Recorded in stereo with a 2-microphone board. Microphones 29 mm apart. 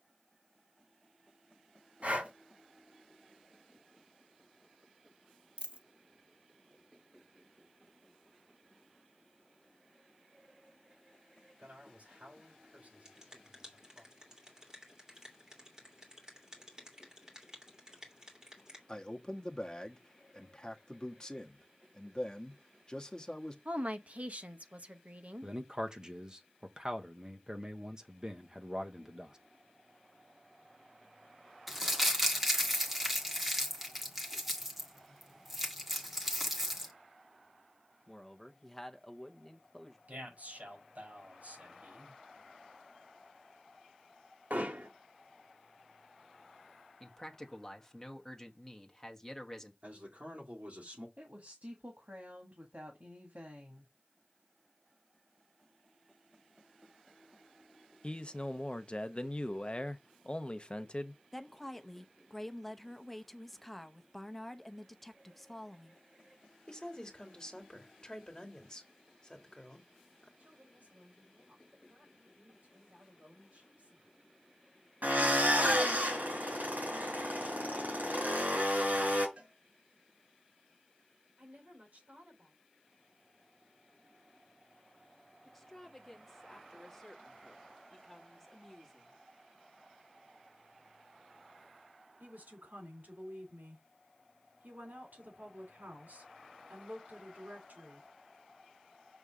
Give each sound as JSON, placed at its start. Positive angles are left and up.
{"t": 2.0, "sound": "breathing", "side_deg": -55, "distance_m": 1.8}
{"t": 5.6, "sound": "a dropped coin", "side_deg": -35, "distance_m": 0.5}
{"t": 11.6, "sound": "a man speaking", "side_deg": -55, "distance_m": 4.0}
{"t": 13.1, "sound": "a finger snap", "side_deg": -25, "distance_m": 2.5}
{"t": 18.9, "sound": "a man speaking", "side_deg": 25, "distance_m": 1.3}
{"t": 23.6, "sound": "a woman speaking", "side_deg": -55, "distance_m": 0.9}
{"t": 25.4, "sound": "a man speaking", "side_deg": -25, "distance_m": 1.1}
{"t": 31.7, "sound": "crumpling", "side_deg": -10, "distance_m": 1.6}
{"t": 38.1, "sound": "a man speaking", "side_deg": 5, "distance_m": 1.1}
{"t": 40.1, "sound": "a man speaking", "side_deg": -60, "distance_m": 5.0}
{"t": 44.5, "sound": "hammering", "side_deg": -75, "distance_m": 1.2}
{"t": 47.0, "sound": "a man speaking", "side_deg": 10, "distance_m": 1.5}
{"t": 49.8, "sound": "a man speaking", "side_deg": -60, "distance_m": 3.0}
{"t": 51.2, "sound": "a woman speaking", "side_deg": -70, "distance_m": 1.6}
{"t": 58.0, "sound": "a man speaking", "side_deg": 35, "distance_m": 0.7}
{"t": 61.3, "sound": "a woman speaking", "side_deg": 5, "distance_m": 0.8}
{"t": 66.7, "sound": "a woman speaking", "side_deg": 25, "distance_m": 2.5}
{"t": 70.4, "sound": "a woman speaking", "side_deg": -75, "distance_m": 5.0}
{"t": 75.0, "sound": "a drill", "side_deg": -85, "distance_m": 4.0}
{"t": 79.4, "sound": "a cowbell", "side_deg": -50, "distance_m": 4.5}
{"t": 81.4, "sound": "a woman speaking", "side_deg": -70, "distance_m": 4.0}
{"t": 85.5, "sound": "a woman speaking", "side_deg": 5, "distance_m": 2.0}
{"t": 92.2, "sound": "a woman speaking", "side_deg": -80, "distance_m": 3.5}